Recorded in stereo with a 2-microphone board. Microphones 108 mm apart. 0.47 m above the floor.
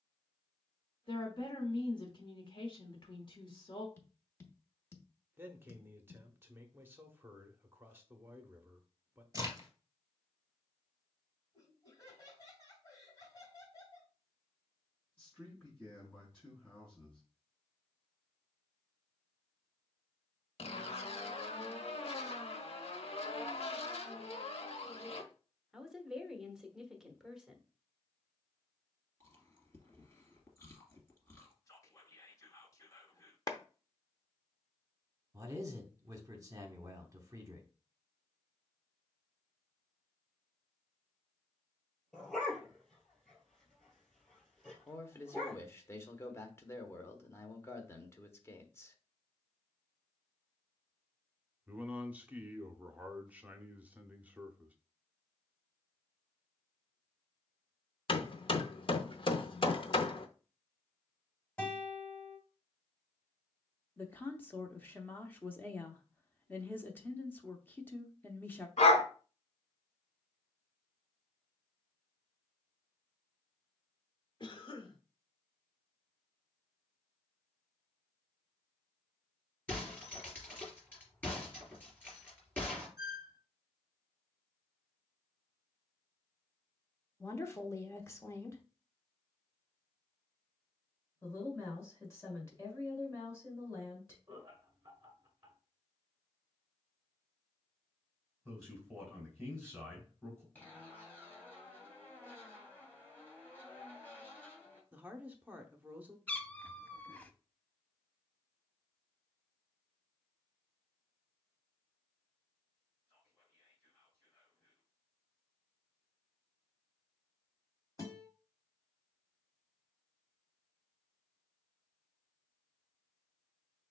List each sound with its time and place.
1.1 s a woman speaking: 45° left (ahead or behind), 1.2 m
4.0 s tapping: 25° left (ahead or behind), 1.0 m
5.4 s a man speaking: 20° right (ahead or behind), 0.8 m
9.3 s a crack: 30° right (ahead or behind), 2 m
11.5 s laughter: 35° left (ahead or behind), 3 m
15.2 s a man speaking: 15° left (ahead or behind), 3.5 m
20.6 s a zipper: 65° left (ahead or behind), 0.8 m
25.7 s a woman speaking: 5° right (ahead or behind), 1.1 m
29.2 s chewing: 25° left (ahead or behind), 2 m
31.7 s whispering: 30° left (ahead or behind), 0.9 m
33.5 s a clap: 35° left (ahead or behind), 0.7 m
35.3 s a man speaking: 30° right (ahead or behind), 1.1 m
42.1 s a dog barking: 5° left (ahead or behind), 3 m
44.9 s a man speaking: 25° left (ahead or behind), 1.0 m
51.7 s a man speaking: 15° right (ahead or behind), 0.7 m
58.1 s hammering: 50° left (ahead or behind), 0.7 m
61.6 s a guitar: 15° left (ahead or behind), 2.5 m
64.0 s a woman speaking: 20° left (ahead or behind), 0.8 m
68.8 s a dog barking: 80° left, 1.2 m
74.4 s a cough: 45° left (ahead or behind), 1.0 m
79.7 s breaking glass: 15° left (ahead or behind), 3.5 m
83.0 s a squeak: 30° right (ahead or behind), 0.8 m
87.2 s a woman speaking: 25° left (ahead or behind), 0.8 m
91.2 s a woman speaking: 25° left (ahead or behind), 3 m
94.3 s laughter: 25° right (ahead or behind), 1.1 m
98.5 s a man speaking: 5° left (ahead or behind), 1.9 m
100.5 s a zipper: 15° left (ahead or behind), 2.5 m
104.9 s a woman speaking: 15° right (ahead or behind), 0.8 m
106.3 s a cat meowing: 15° left (ahead or behind), 0.6 m
113.1 s whispering: 20° left (ahead or behind), 2.5 m
118.0 s a guitar: 30° left (ahead or behind), 2 m